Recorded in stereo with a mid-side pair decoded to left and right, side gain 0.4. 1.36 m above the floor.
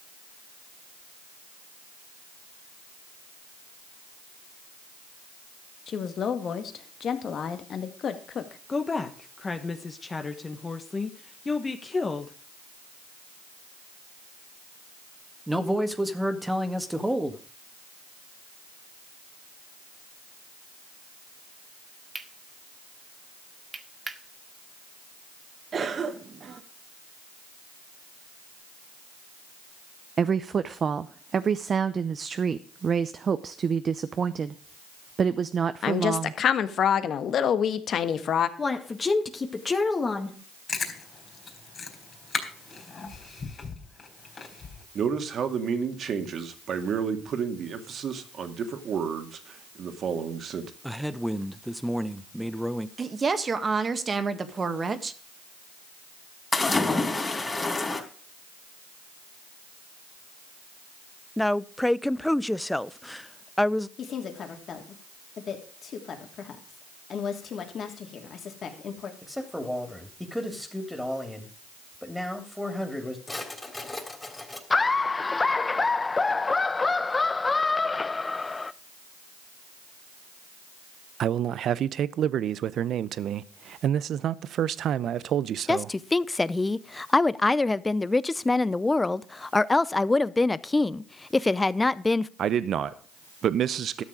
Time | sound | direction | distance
5.9 | a woman speaking | 60° left | 2 m
8.7 | a woman speaking | 35° left | 1.6 m
15.5 | a man speaking | 10° right | 1.7 m
22.1 | cutlery clinking | 25° right | 1.9 m
25.7 | a cough | 50° right | 1.8 m
30.2 | a woman speaking | 50° right | 0.8 m
35.8 | a woman speaking | 65° left | 1.4 m
38.6 | a woman speaking | 35° left | 1.9 m
40.7 | chewing | 45° left | 4 m
45.0 | a man speaking | 60° right | 2.5 m
50.8 | a man speaking | 5° right | 1.3 m
53.0 | a woman speaking | 40° right | 1.8 m
56.5 | a splash | 25° left | 3 m
61.4 | a woman speaking | 5° left | 0.7 m
64.0 | a woman speaking | 60° left | 3 m
69.2 | a man speaking | straight ahead | 3 m
73.3 | a drawer | 20° left | 3.5 m
74.7 | laughter | 25° left | 0.8 m
81.2 | a man speaking | 70° right | 0.7 m
85.7 | a woman speaking | 20° left | 0.7 m
92.4 | a man speaking | 65° right | 0.8 m